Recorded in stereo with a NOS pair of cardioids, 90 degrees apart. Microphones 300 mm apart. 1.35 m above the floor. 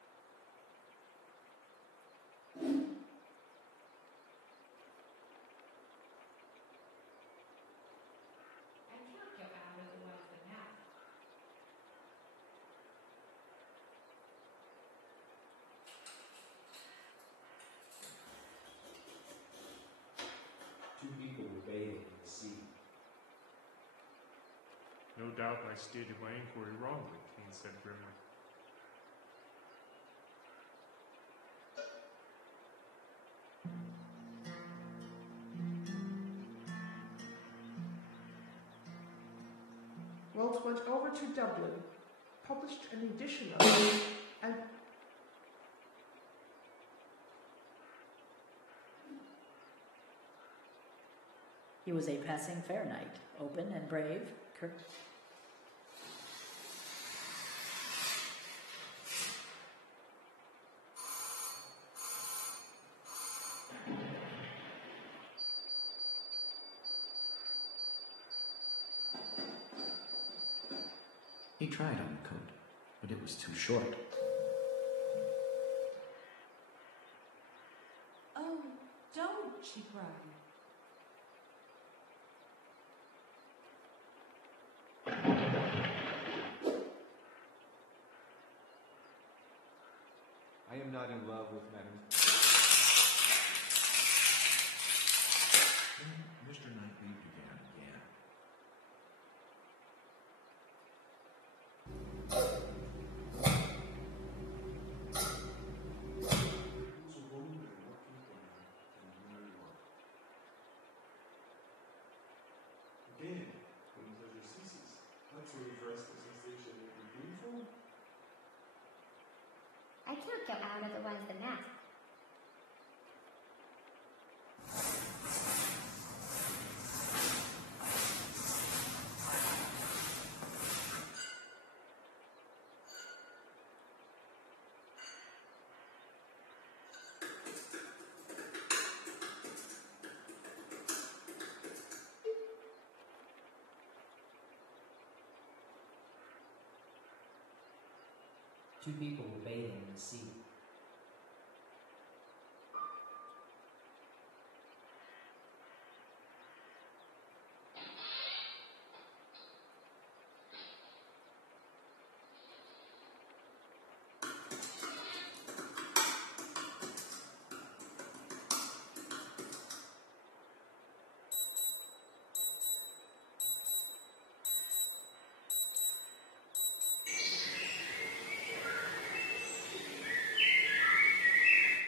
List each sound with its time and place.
2.5 s a whoosh: straight ahead, 2 m
8.9 s a woman speaking: 15° left, 2 m
15.9 s a squeak: 30° left, 1.8 m
18.3 s chopping: 35° left, 1.1 m
21.0 s a man speaking: 20° left, 1.8 m
25.2 s a man speaking: 45° left, 0.5 m
31.8 s a cowbell: 60° left, 1.0 m
33.6 s a guitar: 20° right, 1.0 m
40.3 s a woman speaking: 35° left, 0.8 m
43.6 s a snare drum: 15° left, 0.6 m
49.0 s a whoosh: 60° left, 1.6 m
51.9 s a man speaking: straight ahead, 0.6 m
54.8 s tearing paper: 10° left, 2.5 m
61.0 s a doorbell: 55° left, 1.2 m
63.7 s a splash: 30° left, 1.2 m
65.4 s an alarm clock: 10° right, 1.4 m
71.6 s a man speaking: 55° left, 0.6 m
74.1 s a phone ringing: 25° left, 0.9 m
78.3 s a woman speaking: 60° right, 0.7 m
85.1 s a splash: 5° left, 0.5 m
86.6 s a whoosh: 20° right, 0.6 m
90.7 s a man speaking: 5° right, 0.7 m
92.1 s chopping: 65° left, 0.8 m
96.0 s a man speaking: 50° left, 0.8 m
101.9 s scissors: 15° right, 1.1 m
107.0 s a man speaking: 10° left, 1.2 m
113.1 s a man speaking: 30° left, 2 m
120.1 s a woman speaking: 10° left, 0.7 m
124.6 s crumpling: 60° left, 0.9 m
131.1 s a clink: 70° left, 1.5 m
137.2 s typing on a keyboard: 30° left, 1.9 m
142.2 s a cowbell: 40° left, 1.3 m
148.8 s a man speaking: 20° right, 1.0 m
152.7 s a piano: 45° left, 1.8 m
157.8 s a squeak: 10° left, 2 m
164.2 s typing on a keyboard: 15° right, 1.1 m
171.3 s an alarm: 65° left, 1.3 m
177.1 s a bird: 30° left, 2 m